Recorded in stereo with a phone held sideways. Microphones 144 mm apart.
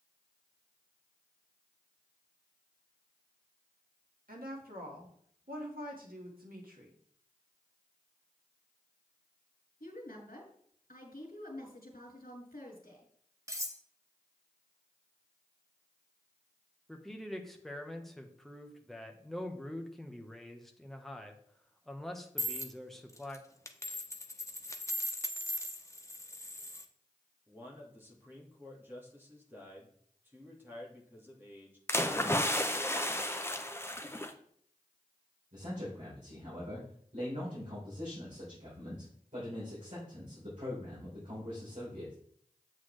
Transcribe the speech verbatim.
And after all, what have I to do with Dmitri? You remember? I gave you a message about it on Thursday. Repeated experiments have proved that no brood can be raised in a hive unless the bees are supplied. One of the Supreme Court justices died, two retired because of age. The centre of gravity, however, lay not in composition of such a government, but in its acceptance of the programme of the Congress of Soviets.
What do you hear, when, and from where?
4.3 s a woman speaking: 85° right, 1.9 m
9.8 s a woman speaking: 80° left, 2 m
13.5 s cutlery clinking: 20° right (ahead or behind), 0.8 m
16.9 s a man speaking: centre (ahead or behind), 1.1 m
22.4 s a dropped coin: 20° left (ahead or behind), 0.7 m
27.5 s a man speaking: 15° right (ahead or behind), 2 m
31.9 s a splash: 15° left (ahead or behind), 0.6 m
35.5 s a man speaking: 65° right (ahead or behind), 4 m